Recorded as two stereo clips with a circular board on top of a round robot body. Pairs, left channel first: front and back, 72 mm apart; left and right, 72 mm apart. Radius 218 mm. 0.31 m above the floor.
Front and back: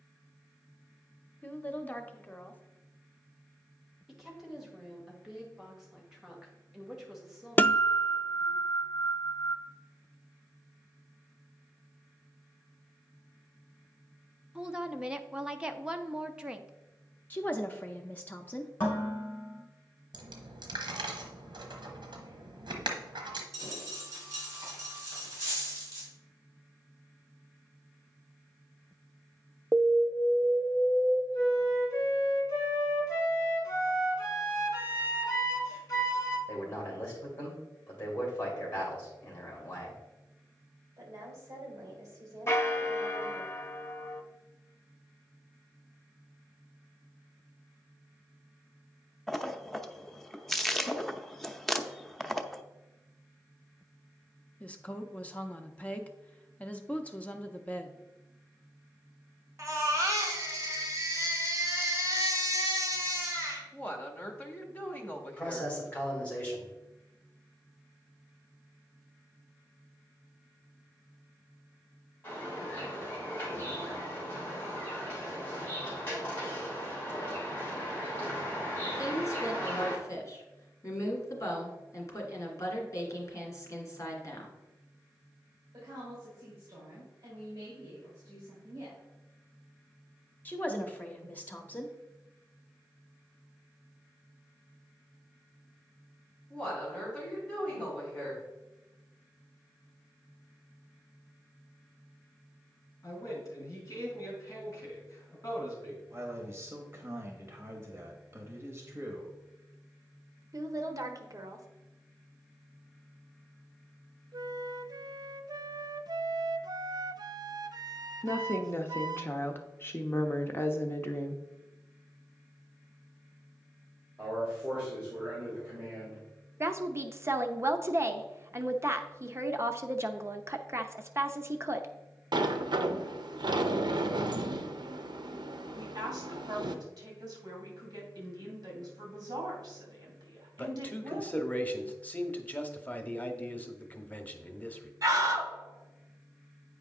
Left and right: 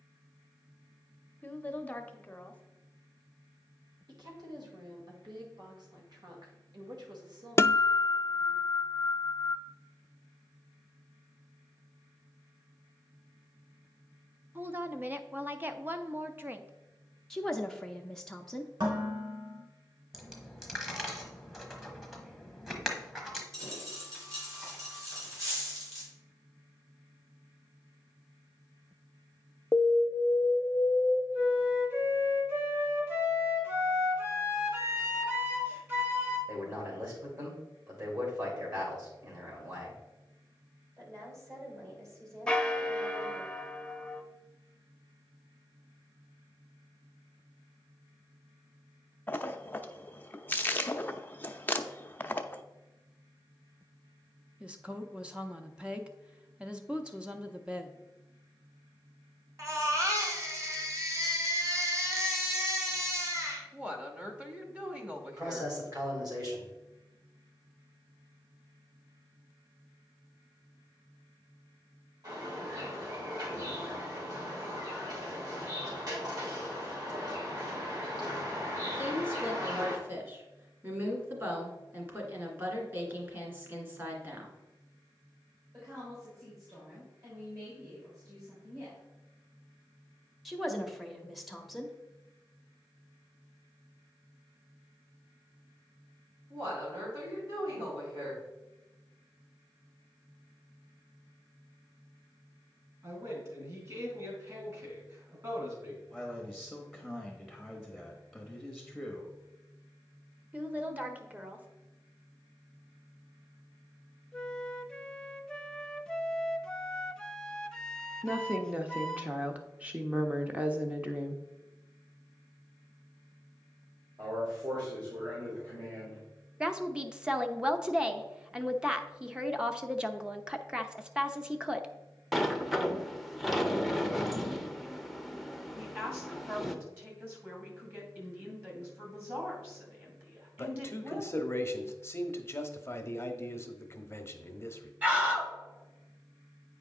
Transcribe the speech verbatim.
Two little darky girls. He kept in his room a big box-like trunk, in which was a silver slipper. Hold on a minute while I get one more drink. She wasn't afraid of Miss Thompson. They would not enlist with them, but they would fight their battles in their own way. But now suddenly, as Susanna began to wonder, his coat was hung on a peg, and his boots was under the bed. What on earth are you doing over here? Process of colonization. Clean and split a large fish. Remove the bone and put in a buttered baking pan skin side down. The calm will succeed storm, and we may be able to do something yet. She wasn't afraid of Miss Thompson. What on earth are you doing over here? I went and he gave me a pancake, about as big. Twilight is so kind it hides that, but it is true. Two little darky girls. Nothing, nothing, child, she murmured as in a dream. Our forces were under the command. Grass will be selling well today, and with that he hurried off to the jungle and cut grass as fast as he could. We asked the farmer to take us where we could get Indian things for bazaars, said Anthea. But and two considerations seemed to justify the ideas of the convention in this regard.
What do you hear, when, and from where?
1.4 s a woman speaking: 40° left, 1.1 m
4.1 s a woman speaking: 95° right, 2 m
7.6 s a guitar: 55° left, 0.7 m
14.6 s a woman speaking: 115° right, 0.9 m
17.3 s a woman speaking: 15° left, 0.8 m
18.8 s dishes clattering: 60° right, 3.5 m
20.1 s a dropped coin: 175° right, 1.0 m
23.5 s a dropped coin: 135° right, 3.5 m
29.7 s an alarm: 120° left, 0.6 m
31.3 s a flute: 35° right, 2 m
36.5 s a man speaking: 60° right, 3 m
41.0 s a woman speaking: 135° right, 3 m
42.5 s a bell: 20° left, 1.1 m
49.3 s a splash: 80° left, 0.8 m
54.6 s a woman speaking: 35° right, 1.0 m
59.6 s a baby crying: 135° right, 1.6 m
63.7 s a woman speaking: 40° right, 1.5 m
65.4 s a man speaking: 70° right, 3 m
72.2 s a bird: 60° right, 3 m
79.0 s a woman speaking: 40° right, 2.5 m
85.7 s a woman speaking: 135° right, 3.5 m
90.5 s a woman speaking: 5° right, 1.4 m
96.5 s a woman speaking: 85° right, 3.5 m
103.0 s a man speaking: 45° right, 3 m
106.1 s a man speaking: 170° right, 1.5 m
110.5 s a woman speaking: 155° right, 1.3 m
114.3 s a flute: 170° left, 0.6 m
118.2 s a woman speaking: 35° right, 1.1 m
124.2 s a man speaking: 115° right, 2.5 m
126.6 s a woman speaking: 160° right, 0.9 m
132.3 s a sliding door: straight behind, 0.7 m
135.8 s a woman speaking: 145° right, 3 m
140.6 s a man speaking: 60° left, 1.1 m
145.0 s a scream: 155° right, 1.9 m